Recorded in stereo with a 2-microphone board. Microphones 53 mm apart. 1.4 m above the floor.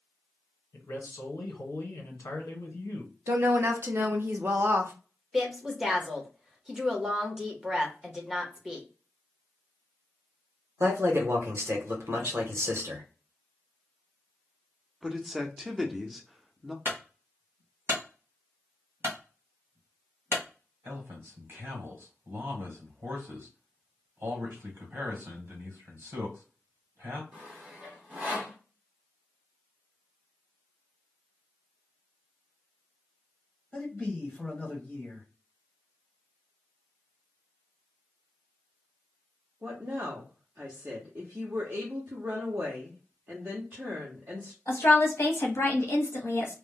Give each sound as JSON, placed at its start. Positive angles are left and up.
{"t": 0.7, "sound": "a man speaking", "side_deg": 70, "distance_m": 1.1}
{"t": 3.3, "sound": "a woman speaking", "side_deg": -50, "distance_m": 0.6}
{"t": 5.3, "sound": "a woman speaking", "side_deg": -10, "distance_m": 0.8}
{"t": 10.8, "sound": "a man speaking", "side_deg": -50, "distance_m": 0.9}
{"t": 15.0, "sound": "a man speaking", "side_deg": 0, "distance_m": 0.6}
{"t": 16.9, "sound": "a clunk", "side_deg": -50, "distance_m": 1.1}
{"t": 20.9, "sound": "a man speaking", "side_deg": -45, "distance_m": 1.1}
{"t": 27.3, "sound": "sawing", "side_deg": -20, "distance_m": 0.8}
{"t": 33.7, "sound": "a man speaking", "side_deg": 25, "distance_m": 1.3}
{"t": 39.6, "sound": "a woman speaking", "side_deg": -40, "distance_m": 0.6}
{"t": 44.7, "sound": "a woman speaking", "side_deg": 55, "distance_m": 0.9}